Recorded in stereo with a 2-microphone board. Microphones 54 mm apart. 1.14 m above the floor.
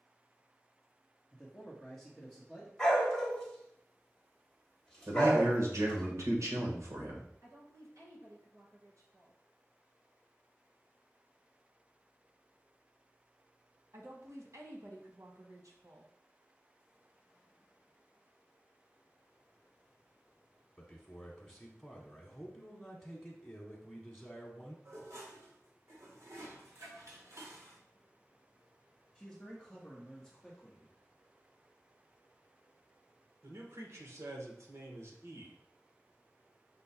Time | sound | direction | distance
1.3 | a man speaking | 5° left (ahead or behind) | 0.9 m
2.8 | a dog barking | 10° left (ahead or behind) | 1.3 m
5.1 | a man speaking | 65° right (ahead or behind) | 1.4 m
7.4 | a woman speaking | 65° right (ahead or behind) | 1.4 m
13.9 | a woman speaking | 70° right (ahead or behind) | 1.0 m
20.8 | a man speaking | 5° left (ahead or behind) | 0.8 m
24.9 | dishes clattering | 65° right (ahead or behind) | 1.3 m
29.1 | a man speaking | 15° left (ahead or behind) | 0.8 m
33.4 | a man speaking | 55° right (ahead or behind) | 1.1 m